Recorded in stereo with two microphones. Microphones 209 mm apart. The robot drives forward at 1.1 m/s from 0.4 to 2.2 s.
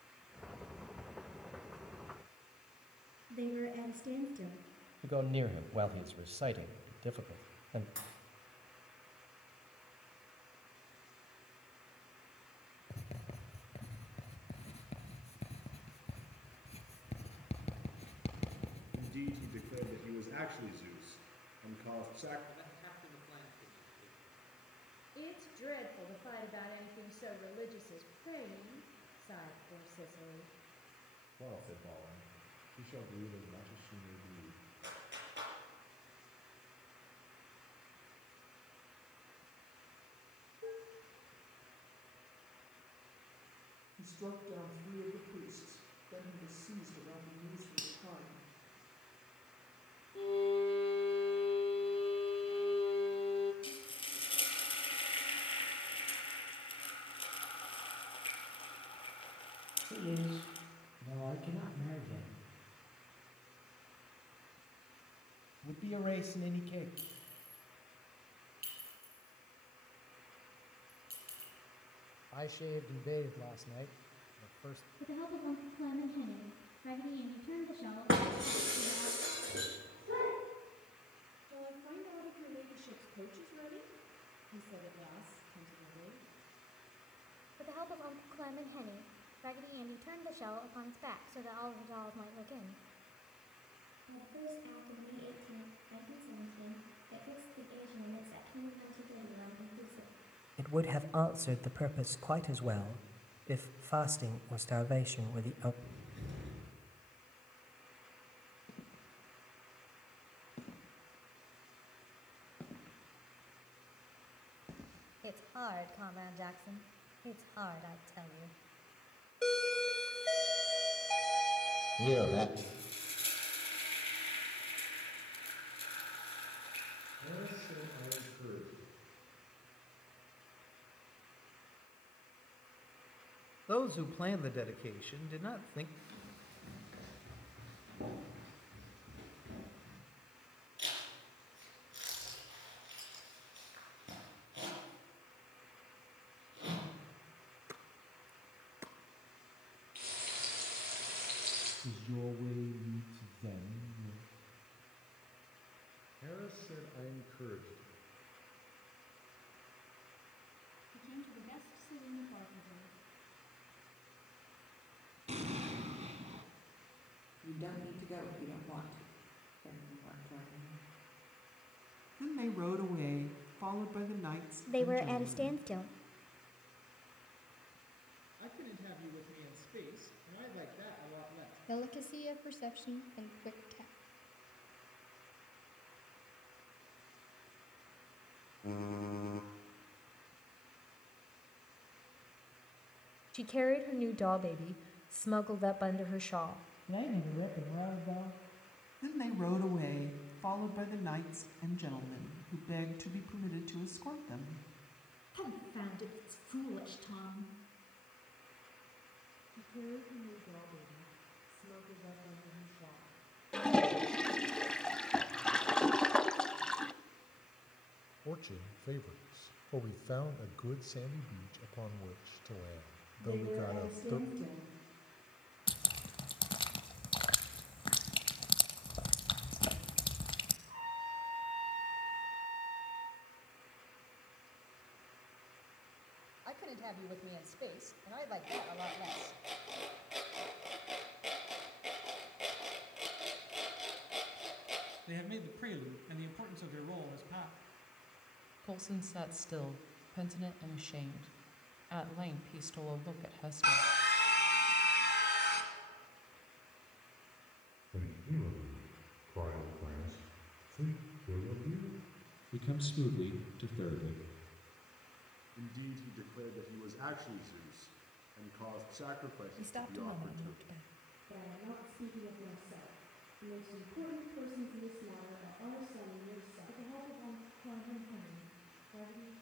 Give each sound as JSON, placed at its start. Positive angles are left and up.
{"t": 3.3, "sound": "a woman speaking", "side_deg": -45, "distance_m": 3.5}
{"t": 5.0, "sound": "a man speaking", "side_deg": -30, "distance_m": 1.2}
{"t": 8.0, "sound": "a pop", "side_deg": -85, "distance_m": 3.0}
{"t": 12.9, "sound": "writing", "side_deg": 30, "distance_m": 2.5}
{"t": 18.9, "sound": "a man speaking", "side_deg": -70, "distance_m": 4.0}
{"t": 22.5, "sound": "a man speaking", "side_deg": 20, "distance_m": 5.5}
{"t": 25.1, "sound": "a woman speaking", "side_deg": 20, "distance_m": 4.0}
{"t": 31.4, "sound": "a man speaking", "side_deg": -5, "distance_m": 5.0}
{"t": 34.8, "sound": "a clap", "side_deg": -65, "distance_m": 6.0}
{"t": 40.6, "sound": "dishes clattering", "side_deg": -85, "distance_m": 6.0}
{"t": 44.0, "sound": "a woman speaking", "side_deg": -15, "distance_m": 7.5}
{"t": 47.8, "sound": "cutlery clinking", "side_deg": -45, "distance_m": 1.6}
{"t": 50.1, "sound": "a violin", "side_deg": 30, "distance_m": 2.5}
{"t": 53.6, "sound": "frying", "side_deg": 30, "distance_m": 2.0}
{"t": 59.9, "sound": "a man speaking", "side_deg": -5, "distance_m": 8.5}
{"t": 65.6, "sound": "a man speaking", "side_deg": 35, "distance_m": 2.0}
{"t": 67.0, "sound": "a clink", "side_deg": -50, "distance_m": 6.5}
{"t": 72.3, "sound": "a man speaking", "side_deg": 20, "distance_m": 1.0}
{"t": 75.0, "sound": "a woman speaking", "side_deg": 45, "distance_m": 4.0}
{"t": 78.1, "sound": "breaking glass", "side_deg": -85, "distance_m": 7.0}
{"t": 81.5, "sound": "a woman speaking", "side_deg": -40, "distance_m": 7.0}
{"t": 87.6, "sound": "a woman speaking", "side_deg": -15, "distance_m": 1.3}
{"t": 94.1, "sound": "a woman speaking", "side_deg": -80, "distance_m": 7.5}
{"t": 100.6, "sound": "a man speaking", "side_deg": -10, "distance_m": 1.0}
{"t": 105.8, "sound": "a cupboard door", "side_deg": -70, "distance_m": 4.5}
{"t": 108.7, "sound": "footsteps", "side_deg": 50, "distance_m": 3.0}
{"t": 115.2, "sound": "a woman speaking", "side_deg": -15, "distance_m": 1.3}
{"t": 119.4, "sound": "a doorbell", "side_deg": 0, "distance_m": 1.5}
{"t": 122.6, "sound": "frying", "side_deg": 30, "distance_m": 4.5}
{"t": 127.2, "sound": "a man speaking", "side_deg": -75, "distance_m": 8.5}
{"t": 133.7, "sound": "a man speaking", "side_deg": 10, "distance_m": 1.0}
{"t": 136.0, "sound": "running footsteps", "side_deg": -55, "distance_m": 9.0}
{"t": 140.8, "sound": "a zipper", "side_deg": -75, "distance_m": 8.0}
{"t": 147.7, "sound": "a pop", "side_deg": -15, "distance_m": 1.2}
{"t": 149.9, "sound": "frying", "side_deg": -50, "distance_m": 7.0}
{"t": 151.8, "sound": "a man speaking", "side_deg": -30, "distance_m": 1.5}
{"t": 156.2, "sound": "a man speaking", "side_deg": 5, "distance_m": 4.5}
{"t": 160.9, "sound": "a woman speaking", "side_deg": 40, "distance_m": 3.0}
{"t": 165.3, "sound": "an explosion", "side_deg": -35, "distance_m": 2.0}
{"t": 167.4, "sound": "a woman speaking", "side_deg": 10, "distance_m": 7.5}
{"t": 172.2, "sound": "a woman speaking", "side_deg": -10, "distance_m": 2.0}
{"t": 174.7, "sound": "a woman speaking", "side_deg": 5, "distance_m": 0.9}
{"t": 178.4, "sound": "a woman speaking", "side_deg": -45, "distance_m": 3.0}
{"t": 181.7, "sound": "a woman speaking", "side_deg": 45, "distance_m": 1.3}
{"t": 188.6, "sound": "typing on a keyboard", "side_deg": 50, "distance_m": 1.5}
{"t": 193.3, "sound": "a woman speaking", "side_deg": 5, "distance_m": 1.0}
{"t": 196.9, "sound": "a man speaking", "side_deg": 30, "distance_m": 1.5}
{"t": 199.0, "sound": "a woman speaking", "side_deg": 15, "distance_m": 2.0}
{"t": 205.3, "sound": "a woman speaking", "side_deg": 25, "distance_m": 4.0}
{"t": 209.5, "sound": "a woman speaking", "side_deg": 15, "distance_m": 4.0}
{"t": 213.5, "sound": "a toilet flushing", "side_deg": 5, "distance_m": 0.7}
{"t": 218.2, "sound": "a man speaking", "side_deg": 20, "distance_m": 0.9}
{"t": 223.2, "sound": "a woman speaking", "side_deg": -25, "distance_m": 8.5}
{"t": 225.7, "sound": "dripping", "side_deg": 25, "distance_m": 0.8}
{"t": 230.6, "sound": "a trumpet", "side_deg": -40, "distance_m": 10.0}
{"t": 236.4, "sound": "a woman speaking", "side_deg": -20, "distance_m": 1.6}
{"t": 238.4, "sound": "an alarm clock", "side_deg": 0, "distance_m": 3.5}
{"t": 245.1, "sound": "a man speaking", "side_deg": -55, "distance_m": 1.8}
{"t": 248.6, "sound": "a woman speaking", "side_deg": -5, "distance_m": 1.4}
{"t": 253.6, "sound": "a scream", "side_deg": 60, "distance_m": 3.0}
{"t": 257.9, "sound": "a man speaking", "side_deg": -20, "distance_m": 6.0}
{"t": 262.5, "sound": "a man speaking", "side_deg": 25, "distance_m": 4.0}
{"t": 265.6, "sound": "a man speaking", "side_deg": -20, "distance_m": 3.5}
{"t": 269.6, "sound": "a woman speaking", "side_deg": -40, "distance_m": 1.1}
{"t": 271.3, "sound": "a woman speaking", "side_deg": -45, "distance_m": 5.5}
{"t": 276.7, "sound": "a woman speaking", "side_deg": 5, "distance_m": 7.0}